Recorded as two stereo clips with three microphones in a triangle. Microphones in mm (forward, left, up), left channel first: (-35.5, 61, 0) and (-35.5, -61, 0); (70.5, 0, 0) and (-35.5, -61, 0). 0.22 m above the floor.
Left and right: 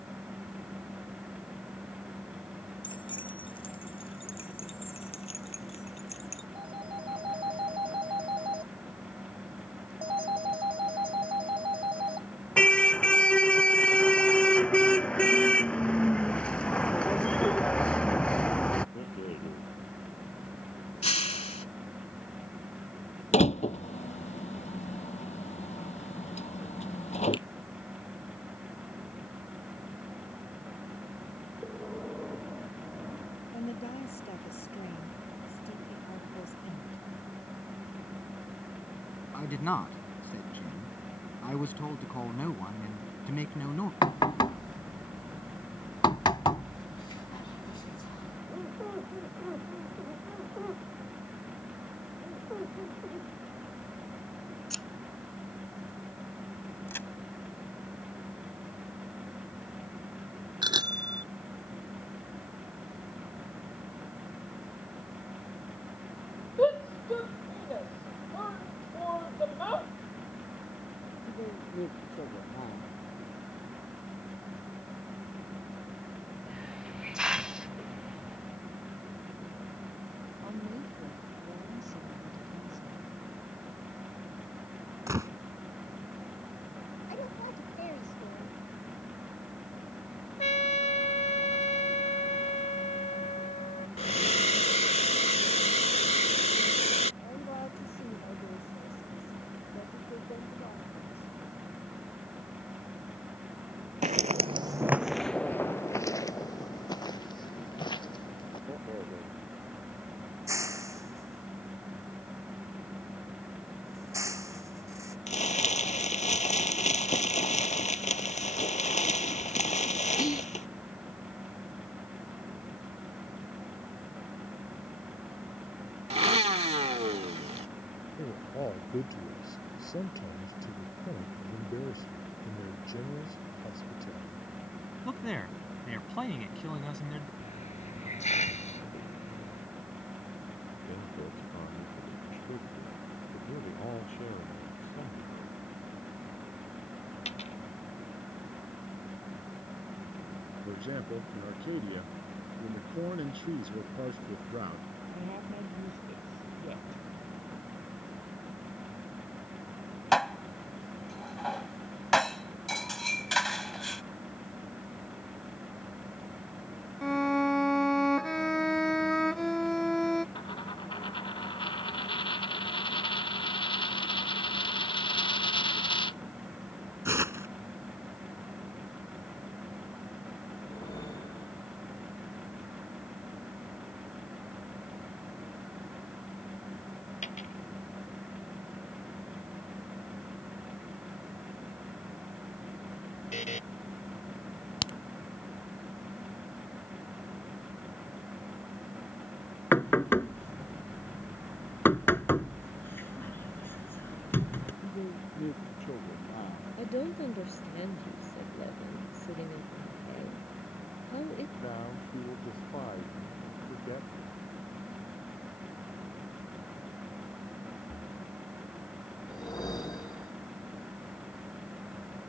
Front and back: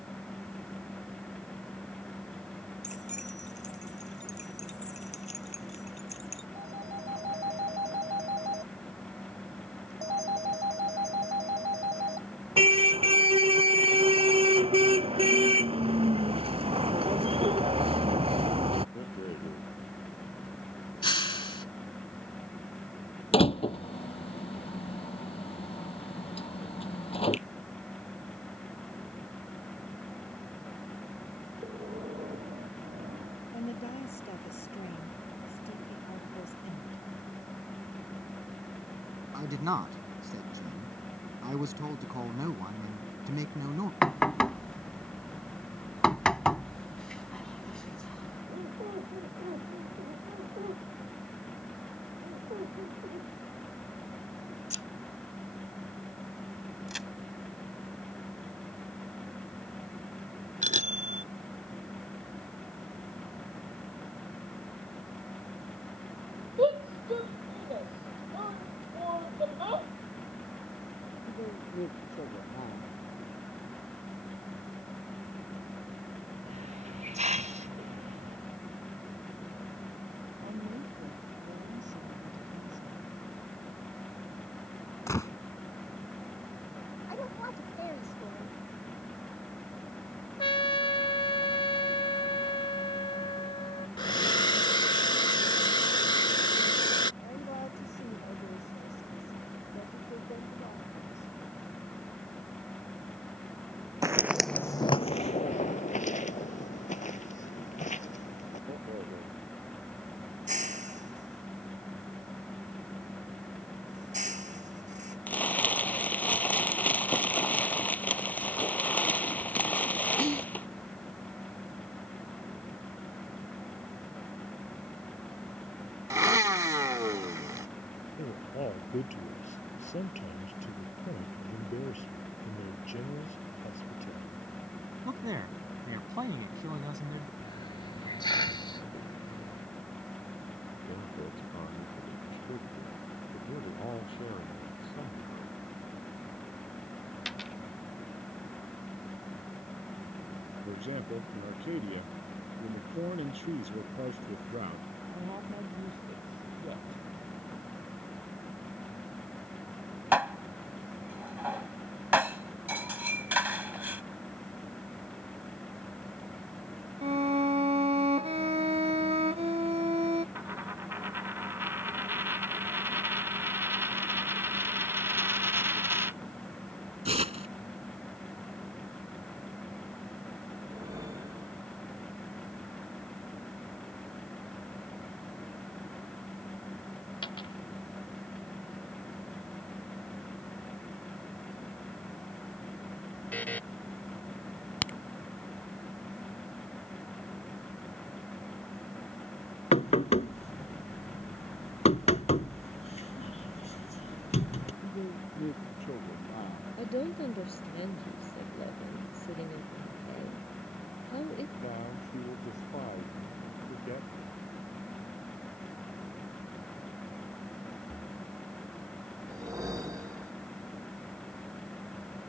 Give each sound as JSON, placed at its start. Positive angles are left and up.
{"t": 2.8, "sound": "keys jangling", "azimuth_deg": 40}
{"t": 6.5, "sound": "a phone ringing", "azimuth_deg": -135}
{"t": 12.6, "sound": "a car horn", "azimuth_deg": 170}
{"t": 18.9, "sound": "a rattle", "azimuth_deg": 70}
{"t": 23.3, "sound": "a door slam", "azimuth_deg": 65}
{"t": 27.3, "sound": "a finger snap", "azimuth_deg": 45}
{"t": 31.6, "sound": "breathing", "azimuth_deg": 180}
{"t": 33.5, "sound": "a woman speaking", "azimuth_deg": 60}
{"t": 39.3, "sound": "a man speaking", "azimuth_deg": 160}
{"t": 44.0, "sound": "knocking", "azimuth_deg": 110}
{"t": 48.5, "sound": "a squeak", "azimuth_deg": 180}
{"t": 54.7, "sound": "scissors", "azimuth_deg": 0}
{"t": 56.9, "sound": "a crack", "azimuth_deg": 125}
{"t": 60.6, "sound": "a bicycle bell", "azimuth_deg": -145}
{"t": 66.6, "sound": "a shout", "azimuth_deg": 170}
{"t": 71.3, "sound": "a man speaking", "azimuth_deg": 55}
{"t": 76.5, "sound": "a hiss", "azimuth_deg": -175}
{"t": 80.4, "sound": "a woman speaking", "azimuth_deg": -150}
{"t": 85.1, "sound": "a gunshot", "azimuth_deg": -30}
{"t": 87.1, "sound": "a woman speaking", "azimuth_deg": 95}
{"t": 90.4, "sound": "a trumpet", "azimuth_deg": 75}
{"t": 94.0, "sound": "a hair dryer", "azimuth_deg": 75}
{"t": 97.2, "sound": "a woman speaking", "azimuth_deg": 55}
{"t": 104.0, "sound": "footsteps", "azimuth_deg": -85}
{"t": 108.7, "sound": "a rattle", "azimuth_deg": -155}
{"t": 115.3, "sound": "crumpling", "azimuth_deg": 105}
{"t": 120.2, "sound": "whispering", "azimuth_deg": 150}
{"t": 126.1, "sound": "a blender", "azimuth_deg": -90}
{"t": 128.2, "sound": "a man speaking", "azimuth_deg": 30}
{"t": 135.1, "sound": "a man speaking", "azimuth_deg": 175}
{"t": 137.4, "sound": "a hiss", "azimuth_deg": 80}
{"t": 140.8, "sound": "a man speaking", "azimuth_deg": 75}
{"t": 147.2, "sound": "a dropped coin", "azimuth_deg": 120}
{"t": 150.7, "sound": "a man speaking", "azimuth_deg": -130}
{"t": 155.1, "sound": "a woman speaking", "azimuth_deg": -100}
{"t": 160.1, "sound": "dishes clattering", "azimuth_deg": 170}
{"t": 167.0, "sound": "a violin", "azimuth_deg": 175}
{"t": 170.3, "sound": "a dropped coin", "azimuth_deg": 140}
{"t": 177.1, "sound": "tearing paper", "azimuth_deg": -155}
{"t": 180.5, "sound": "a whoosh", "azimuth_deg": 150}
{"t": 187.2, "sound": "a dropped coin", "azimuth_deg": 80}
{"t": 193.3, "sound": "a buzzer", "azimuth_deg": 105}
{"t": 194.8, "sound": "a crack", "azimuth_deg": 100}
{"t": 199.7, "sound": "knocking", "azimuth_deg": 20}
{"t": 204.8, "sound": "a man speaking", "azimuth_deg": 60}
{"t": 206.8, "sound": "a woman speaking", "azimuth_deg": 65}
{"t": 211.6, "sound": "a man speaking", "azimuth_deg": 45}
{"t": 217.9, "sound": "a splash", "azimuth_deg": 105}
{"t": 219.3, "sound": "a whoosh", "azimuth_deg": 150}